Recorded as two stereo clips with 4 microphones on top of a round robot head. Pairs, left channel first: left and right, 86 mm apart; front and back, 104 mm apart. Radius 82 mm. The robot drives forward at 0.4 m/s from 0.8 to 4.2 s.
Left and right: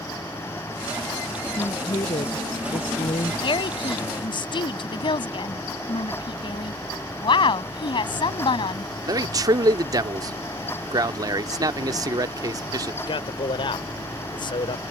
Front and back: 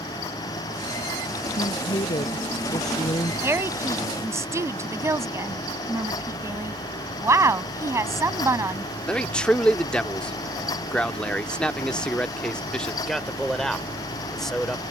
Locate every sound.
1.6 s a woman speaking: 50° left; by 3.3 s 55° left
3.4 s a woman speaking: 110° left; by 8.9 s 115° left
9.1 s a man speaking: 80° right
13.0 s a man speaking: 85° left